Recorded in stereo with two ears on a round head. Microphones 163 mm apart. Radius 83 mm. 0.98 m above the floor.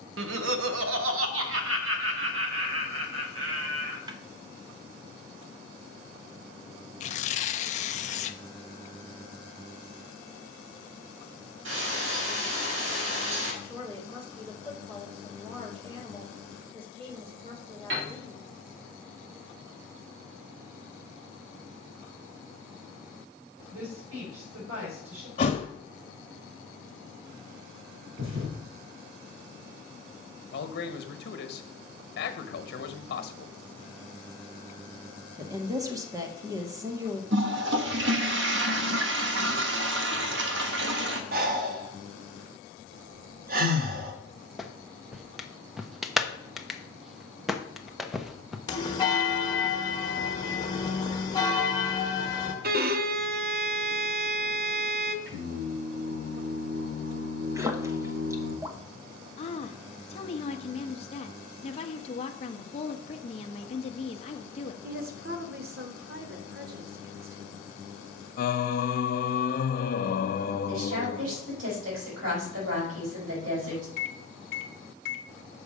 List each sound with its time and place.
0.2 s laughter: 75° right (ahead or behind), 0.8 m; by 4.0 s 70° right (ahead or behind), 3.5 m
4.1 s a snare drum: 25° right (ahead or behind), 0.7 m
7.0 s tearing paper: 40° left (ahead or behind), 0.6 m
11.7 s frying: 70° right (ahead or behind), 3 m
13.6 s a woman speaking: 35° right (ahead or behind), 3 m
17.9 s a piano: 75° right (ahead or behind), 3 m
23.7 s a woman speaking: 85° right, 5 m
25.4 s a thud: 30° left (ahead or behind), 1.6 m
28.1 s a thud: 80° right, 4 m
30.5 s a man speaking: 65° left (ahead or behind), 1.3 m
35.4 s a woman speaking: 20° right (ahead or behind), 1.5 m
37.3 s a toilet flushing: 70° right (ahead or behind), 1.0 m
41.3 s breathing: 50° right (ahead or behind), 1.2 m
44.6 s a clap: centre (ahead or behind), 0.8 m
48.7 s a bell: 25° left (ahead or behind), 1.5 m
52.6 s a violin: 55° right (ahead or behind), 0.6 m
55.2 s singing: 70° right (ahead or behind), 4 m
57.5 s a splash: 15° right (ahead or behind), 1.0 m
59.4 s a woman speaking: 35° left (ahead or behind), 1.0 m
64.8 s a woman speaking: 50° right (ahead or behind), 1.2 m
68.4 s singing: 50° left (ahead or behind), 0.6 m
70.7 s a woman speaking: 75° right (ahead or behind), 4.5 m
74.0 s a microwave: 65° left (ahead or behind), 0.8 m